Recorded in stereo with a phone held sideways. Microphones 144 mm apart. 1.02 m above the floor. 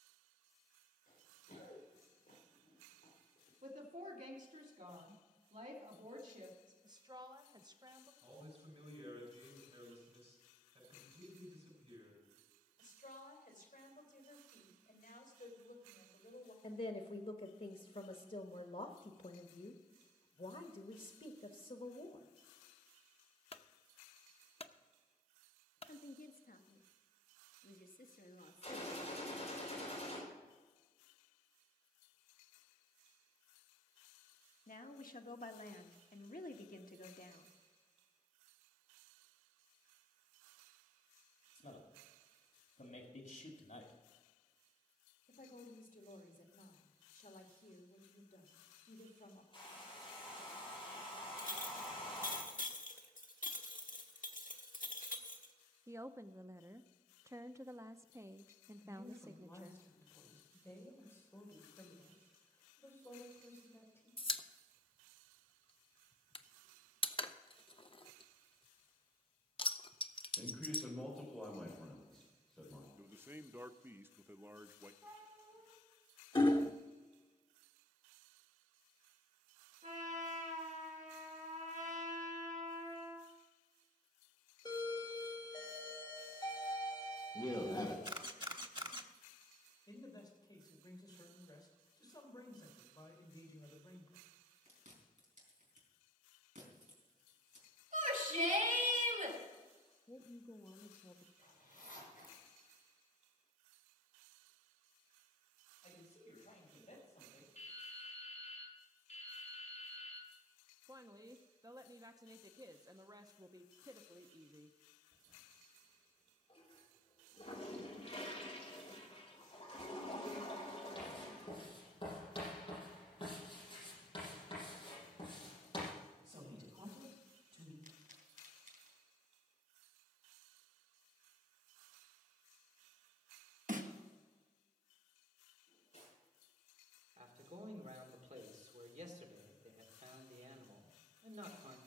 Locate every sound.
1.1 s running footsteps: 70° left (ahead or behind), 8 m; by 3.5 s 65° left (ahead or behind), 5.5 m
3.6 s a woman speaking: 65° right (ahead or behind), 3 m
6.8 s a woman speaking: 30° right (ahead or behind), 1.1 m
8.2 s a man speaking: 45° right (ahead or behind), 7.5 m
12.8 s a woman speaking: 80° left, 3.5 m
16.6 s a woman speaking: 65° left (ahead or behind), 1.2 m
23.5 s a clunk: 45° left (ahead or behind), 0.6 m
25.9 s a woman speaking: 85° left, 1.0 m
28.6 s a gunshot: 50° left (ahead or behind), 4 m
34.7 s a woman speaking: 75° left (ahead or behind), 1.0 m
41.5 s a man speaking: 75° left (ahead or behind), 2 m
45.3 s a woman speaking: 75° left (ahead or behind), 2 m
49.5 s a hair dryer: 35° left (ahead or behind), 5.5 m
51.4 s a clink: 70° left (ahead or behind), 1.4 m
55.9 s a woman speaking: 20° right (ahead or behind), 0.6 m
58.8 s a woman speaking: 15° left (ahead or behind), 3.5 m
64.2 s a pop: 40° left (ahead or behind), 0.6 m
70.4 s a man speaking: centre (ahead or behind), 5 m
73.0 s a man speaking: 15° right (ahead or behind), 0.6 m
75.0 s a cat meowing: 20° right (ahead or behind), 5.5 m
76.3 s hammering: 35° left (ahead or behind), 0.8 m
79.8 s a trumpet: 60° right (ahead or behind), 2.5 m
84.7 s a doorbell: 30° left (ahead or behind), 1.8 m
88.0 s a camera shutter: 35° right (ahead or behind), 1.0 m
89.9 s a man speaking: 30° left (ahead or behind), 3.5 m
94.7 s chewing: 60° right (ahead or behind), 4.5 m
97.9 s a shout: 65° right (ahead or behind), 4.5 m
100.1 s a woman speaking: 20° left (ahead or behind), 0.9 m
101.4 s a zipper: 70° left (ahead or behind), 7 m
105.8 s a man speaking: 55° left (ahead or behind), 5 m
107.5 s dripping: 55° left (ahead or behind), 5 m
110.9 s a woman speaking: 25° right (ahead or behind), 0.7 m
115.1 s a toilet flushing: 45° left (ahead or behind), 3 m
121.0 s writing: 35° left (ahead or behind), 7 m
126.2 s a woman speaking: 50° right (ahead or behind), 6.5 m
127.8 s a pop: 75° right (ahead or behind), 3.5 m
133.7 s a snare drum: 65° right (ahead or behind), 1.4 m
135.7 s cutlery clinking: 50° left (ahead or behind), 8 m
137.2 s a man speaking: 60° right (ahead or behind), 2.5 m